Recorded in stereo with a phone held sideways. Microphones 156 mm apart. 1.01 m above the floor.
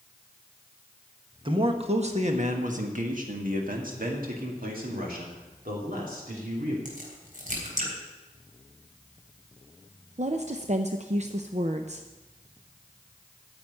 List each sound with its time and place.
1.4 s a man speaking: 35° right (ahead or behind), 1.3 m; by 6.8 s 80° right, 3.5 m
6.8 s a crack: 65° right (ahead or behind), 3.5 m
10.2 s a woman speaking: 50° right (ahead or behind), 0.6 m